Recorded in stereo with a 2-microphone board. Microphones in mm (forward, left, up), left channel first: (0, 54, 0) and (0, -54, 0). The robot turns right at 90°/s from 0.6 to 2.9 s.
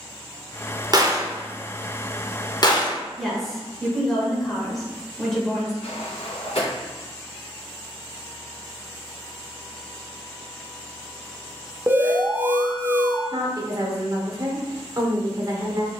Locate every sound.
0.9 s a gunshot: 40° right (ahead or behind), 0.6 m; by 3.0 s 40° left (ahead or behind), 0.6 m
3.2 s a woman speaking: centre (ahead or behind), 1.6 m
5.8 s a sliding door: 70° left (ahead or behind), 1.4 m
11.9 s an alarm: 20° right (ahead or behind), 0.6 m
13.3 s a woman speaking: 35° right (ahead or behind), 0.9 m